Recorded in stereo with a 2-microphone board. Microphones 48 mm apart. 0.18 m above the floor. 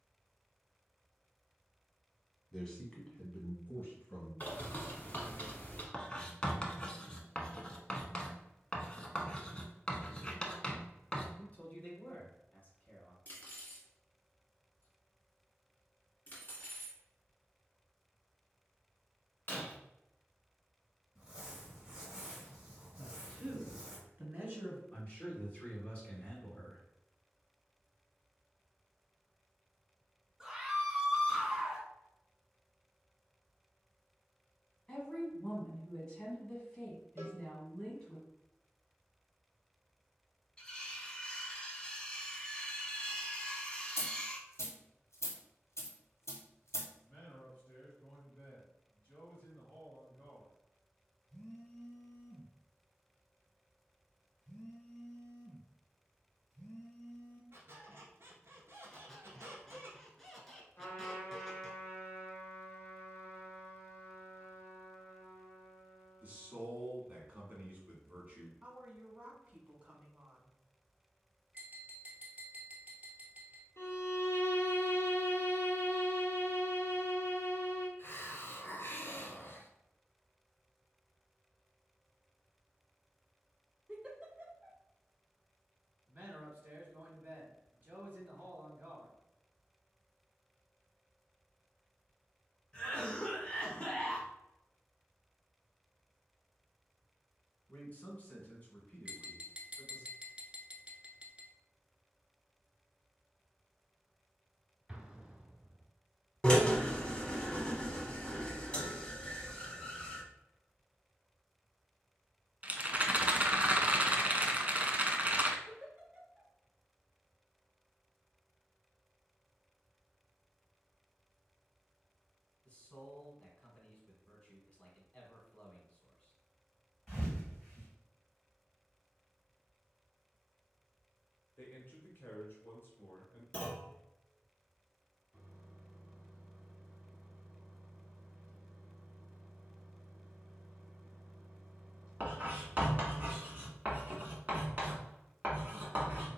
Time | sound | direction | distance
2.5 | a man speaking | 5° left (ahead or behind) | 1.0 m
4.4 | a bird | 40° left (ahead or behind) | 0.9 m
5.9 | writing | 20° left (ahead or behind) | 0.6 m
11.4 | a man speaking | 30° left (ahead or behind) | 1.3 m
13.2 | cutlery clinking | 40° left (ahead or behind) | 1.2 m
19.5 | breaking glass | 45° left (ahead or behind) | 1.2 m
21.1 | crumpling | 10° right (ahead or behind) | 1.8 m
23.0 | a man speaking | 35° right (ahead or behind) | 1.7 m
24.9 | a man speaking | 30° left (ahead or behind) | 1.8 m
30.4 | a scream | 10° right (ahead or behind) | 1.3 m
34.9 | a woman speaking | 20° left (ahead or behind) | 1.4 m
37.2 | a cowbell | 60° right (ahead or behind) | 0.8 m
40.6 | cutlery clinking | 20° left (ahead or behind) | 0.7 m
44.0 | a dropped coin | 75° left (ahead or behind) | 1.3 m
47.0 | a man speaking | 30° left (ahead or behind) | 2.0 m
51.3 | a phone buzzing | 10° left (ahead or behind) | 2.0 m
57.5 | a squeak | 60° right (ahead or behind) | 1.0 m
58.9 | a squeak | 5° left (ahead or behind) | 0.8 m
60.8 | a trumpet | 40° left (ahead or behind) | 1.8 m
66.2 | a man speaking | 30° right (ahead or behind) | 1.4 m
68.6 | a woman speaking | 25° right (ahead or behind) | 1.2 m
71.5 | tapping | 35° right (ahead or behind) | 1.2 m
73.8 | a violin | 65° left (ahead or behind) | 1.3 m
78.0 | a hiss | 60° left (ahead or behind) | 0.6 m
83.9 | a giggle | 20° right (ahead or behind) | 1.0 m
86.1 | a man speaking | 35° right (ahead or behind) | 1.2 m
92.7 | a cough | 20° left (ahead or behind) | 1.0 m
97.7 | a man speaking | 35° left (ahead or behind) | 1.4 m
99.0 | tapping | 25° right (ahead or behind) | 0.6 m
104.9 | an explosion | 15° right (ahead or behind) | 0.7 m
106.4 | a drill | 20° left (ahead or behind) | 0.8 m
112.6 | a rattle | 35° right (ahead or behind) | 0.5 m
115.7 | a giggle | 30° right (ahead or behind) | 0.9 m
122.7 | a man speaking | 25° left (ahead or behind) | 1.1 m
127.1 | a thud | 10° left (ahead or behind) | 1.9 m
131.6 | a man speaking | 45° left (ahead or behind) | 1.5 m
133.5 | a clunk | 25° left (ahead or behind) | 1.4 m
135.3 | a microwave | 20° right (ahead or behind) | 1.0 m
142.2 | writing | 35° right (ahead or behind) | 1.3 m